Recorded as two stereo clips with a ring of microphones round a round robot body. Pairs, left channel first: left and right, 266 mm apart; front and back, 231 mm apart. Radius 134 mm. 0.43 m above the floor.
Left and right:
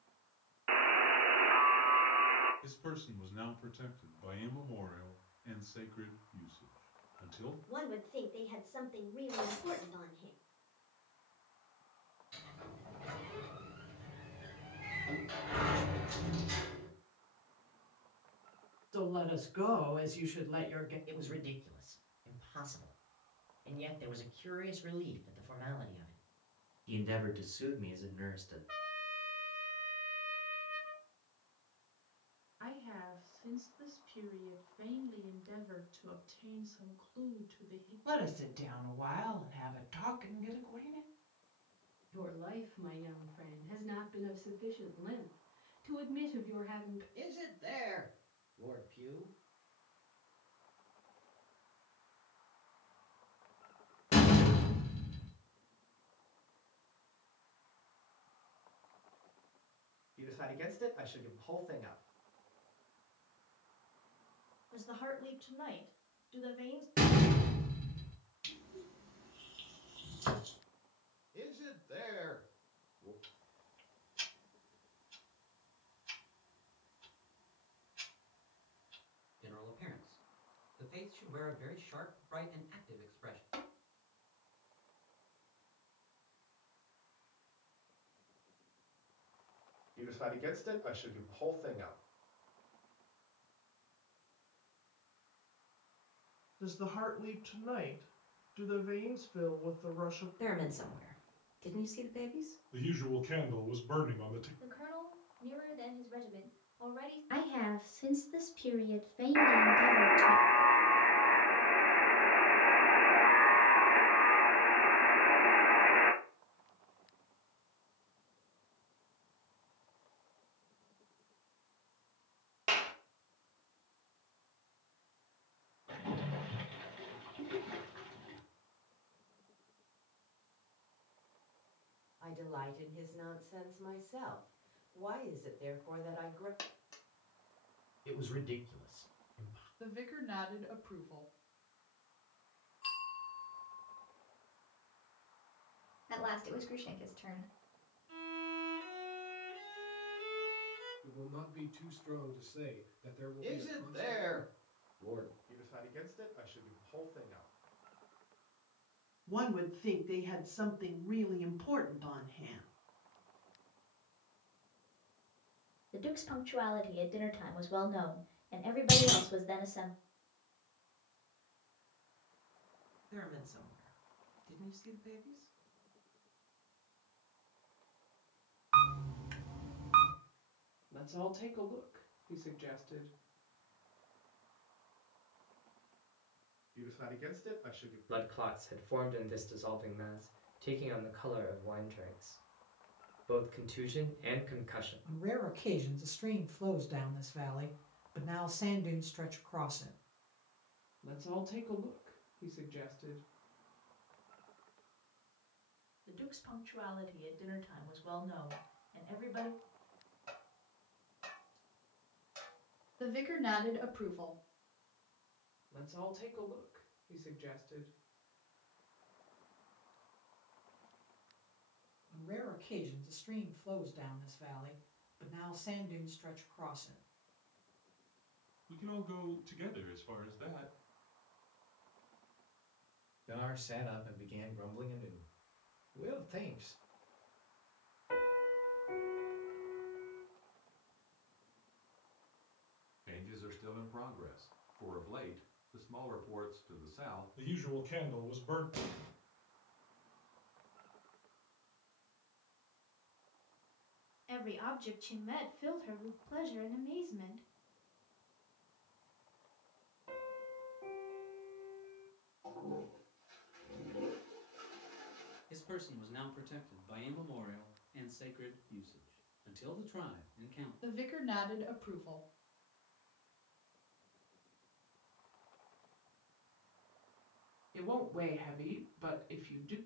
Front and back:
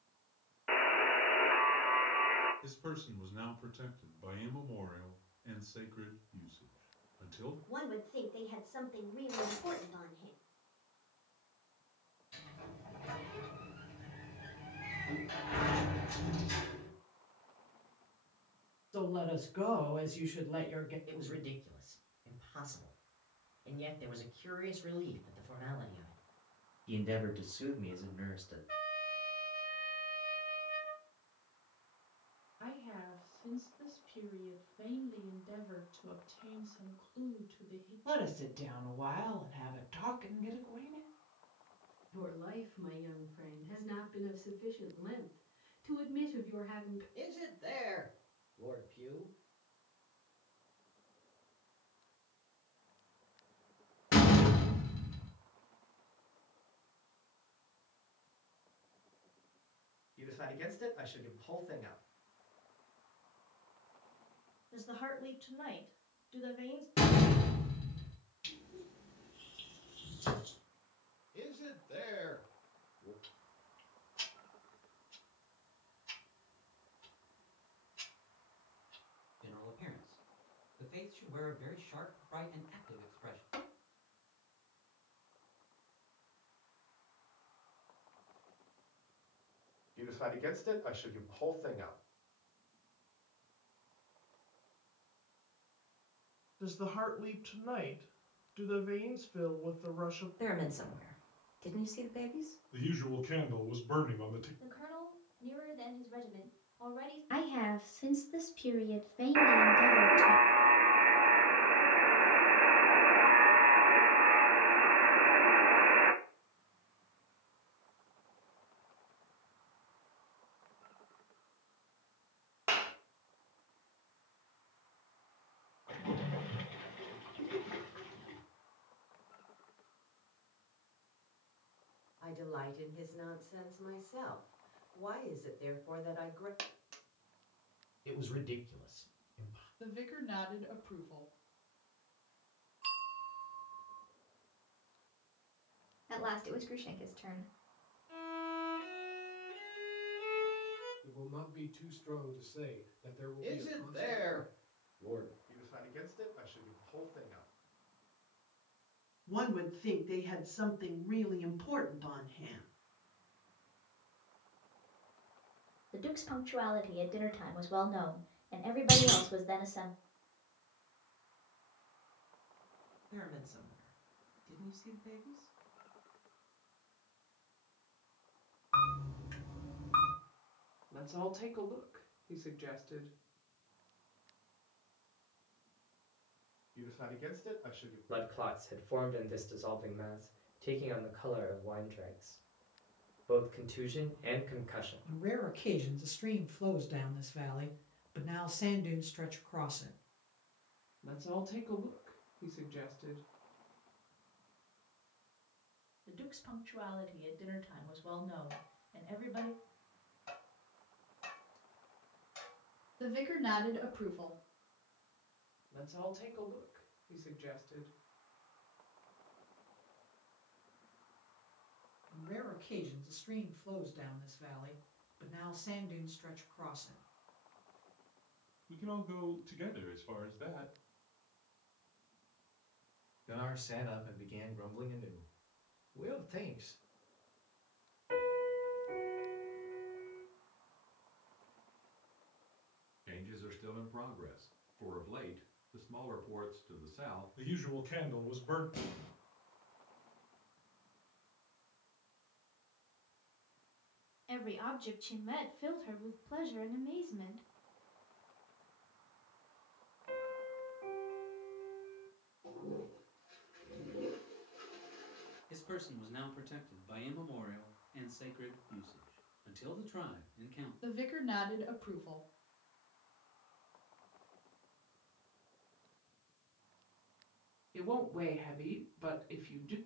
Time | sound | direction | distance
0.7 | a buzzer | 90° right | 0.5 m
2.6 | a man speaking | 110° left | 0.9 m
7.7 | a woman speaking | 25° left | 1.5 m
9.3 | a drawer | 20° right | 1.2 m
12.3 | a sliding door | 60° right | 1.9 m
18.9 | a woman speaking | 60° right | 1.4 m
21.1 | a man speaking | 115° right | 1.2 m
26.9 | a man speaking | 95° right | 1.2 m
28.7 | a trumpet | 40° right | 2 m
32.6 | a woman speaking | 55° right | 1.1 m
38.0 | a woman speaking | 130° right | 1.1 m
42.1 | a woman speaking | 35° right | 2.0 m
47.1 | a man speaking | 90° right | 0.8 m
54.1 | a door slam | 25° left | 0.9 m
60.2 | a man speaking | 5° left | 1.9 m
64.7 | a woman speaking | 40° left | 0.9 m
67.0 | a door slam | 50° right | 0.7 m
68.4 | crushing | 60° right | 1.3 m
71.3 | a man speaking | 20° right | 0.9 m
73.2 | ticking | 105° right | 1.4 m
79.4 | a man speaking | 55° right | 1.9 m
83.5 | tapping | 25° right | 2.0 m
90.0 | a man speaking | 15° right | 1.8 m
96.6 | a woman speaking | 80° left | 1.4 m
100.4 | a woman speaking | 40° left | 1.6 m
102.7 | a man speaking | 5° right | 1.3 m
104.6 | a woman speaking | 55° right | 1.7 m
107.3 | a woman speaking | 45° left | 1.0 m
109.3 | a buzzer | 175° left | 0.9 m
122.7 | a clap | 110° right | 0.7 m
125.9 | a splash | 15° right | 1.3 m
132.2 | a woman speaking | 30° right | 1.9 m
136.6 | a dropped coin | 170° left | 0.6 m
138.1 | a man speaking | 60° left | 1.6 m
139.8 | a woman speaking | 15° right | 0.8 m
142.8 | a bell | 140° left | 0.6 m
146.1 | a woman speaking | 80° left | 1.0 m
148.1 | a violin | 105° right | 1.3 m
151.0 | a man speaking | 70° right | 1.9 m
153.4 | a man speaking | 100° right | 1.2 m
155.5 | a man speaking | straight ahead | 1.3 m
159.3 | a woman speaking | 5° left | 1.7 m
165.9 | a woman speaking | 60° left | 1.3 m
168.9 | a clunk | 155° left | 1.3 m
173.1 | a woman speaking | 115° right | 1.4 m
178.7 | a camera shutter | 80° right | 0.6 m
180.9 | a woman speaking | 95° left | 1.1 m
186.8 | a man speaking | 60° right | 1.4 m
188.1 | a man speaking | 110° right | 0.9 m
195.1 | a man speaking | 20° right | 0.8 m
201.0 | a woman speaking | 30° left | 0.8 m
206.1 | a woman speaking | 95° right | 1.6 m
208.5 | tapping | 30° right | 1.9 m
213.0 | a woman speaking | 170° right | 1.0 m
215.7 | a woman speaking | 10° left | 1.7 m
222.1 | a man speaking | 10° left | 1.3 m
228.7 | a man speaking | 100° right | 1.2 m
233.3 | a man speaking | 30° right | 1.3 m
238.1 | a piano | 155° left | 1.5 m
243.1 | a man speaking | 155° right | 1.2 m
247.4 | a man speaking | 25° left | 1.4 m
248.7 | an explosion | 65° right | 0.6 m
254.3 | a woman speaking | 50° left | 0.9 m
260.1 | a piano | 165° right | 0.5 m
262.4 | a toilet flushing | 60° right | 1.3 m
265.5 | a man speaking | 45° left | 1.1 m
270.8 | a woman speaking | 45° left | 0.8 m
277.7 | a woman speaking | 95° right | 1.7 m